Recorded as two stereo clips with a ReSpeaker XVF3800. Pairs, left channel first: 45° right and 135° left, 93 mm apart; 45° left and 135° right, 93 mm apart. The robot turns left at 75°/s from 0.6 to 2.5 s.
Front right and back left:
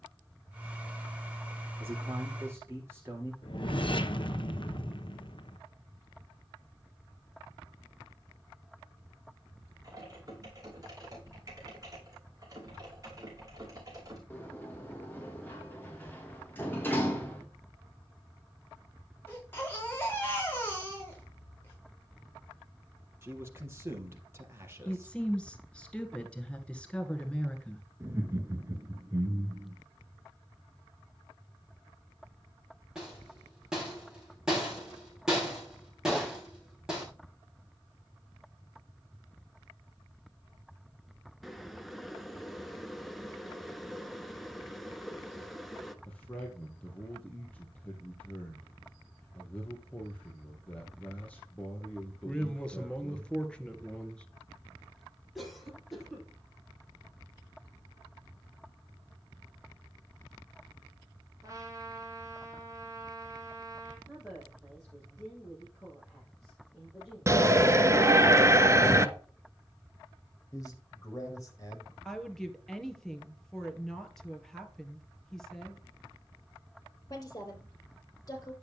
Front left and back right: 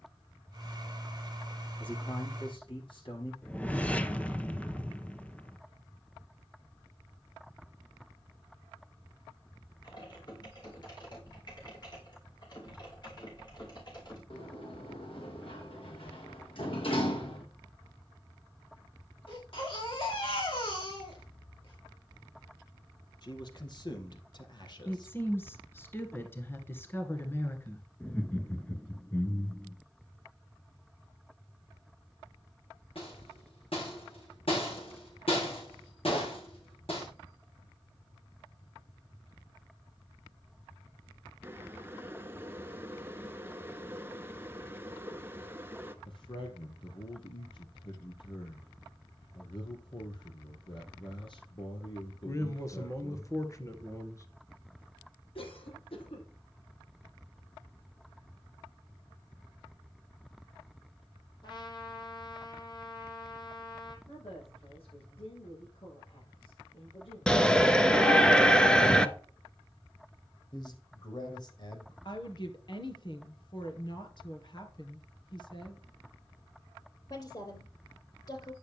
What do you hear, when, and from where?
1.8 s a man speaking: 125° left, 6.5 m; by 3.3 s 70° left, 6.5 m
3.4 s a whoosh: 30° right, 0.9 m
9.8 s typing on a keyboard: 85° left, 6 m
14.3 s a sliding door: 25° left, 3 m
19.3 s a baby crying: 20° left, 4.5 m
23.2 s a man speaking: 75° left, 3 m
24.9 s a woman speaking: 20° left, 1.5 m
28.0 s laughter: 105° left, 1.4 m
33.0 s a rattle: 50° left, 10 m
36.1 s a gunshot: 45° left, 1.7 m
41.4 s boiling: 135° right, 1.1 m
46.0 s a man speaking: 30° left, 2.5 m
52.2 s a man speaking: 30° left, 1.9 m
55.4 s a cough: 45° left, 5 m
61.4 s a trumpet: 80° left, 3.5 m
64.1 s a woman speaking: 45° left, 8 m
67.3 s a shout: 120° left, 1.2 m
70.5 s a man speaking: 10° left, 4.5 m
72.0 s a woman speaking: 40° left, 2.5 m
77.1 s a woman speaking: 5° left, 3.5 m